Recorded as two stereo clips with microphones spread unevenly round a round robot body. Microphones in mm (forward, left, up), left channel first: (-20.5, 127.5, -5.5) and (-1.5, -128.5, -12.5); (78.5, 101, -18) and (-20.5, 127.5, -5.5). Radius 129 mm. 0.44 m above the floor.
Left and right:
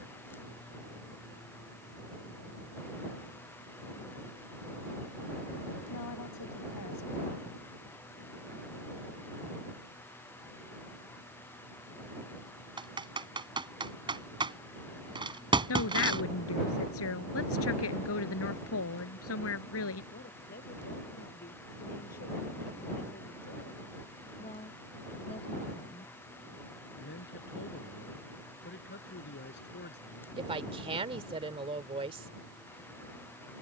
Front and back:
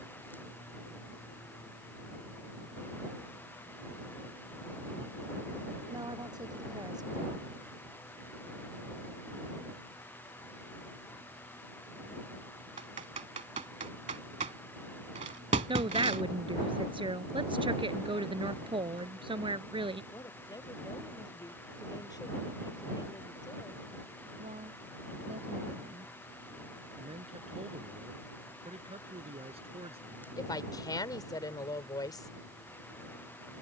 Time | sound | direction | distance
5.9 | a woman speaking | 115° left | ?
12.8 | typing on a keyboard | 160° right | ?
15.7 | a woman speaking | 130° left | ?
20.1 | a woman speaking | 35° left | ?
24.4 | a woman speaking | 160° left | ?
27.0 | a man speaking | 145° left | ?
30.4 | a woman speaking | 30° right | ?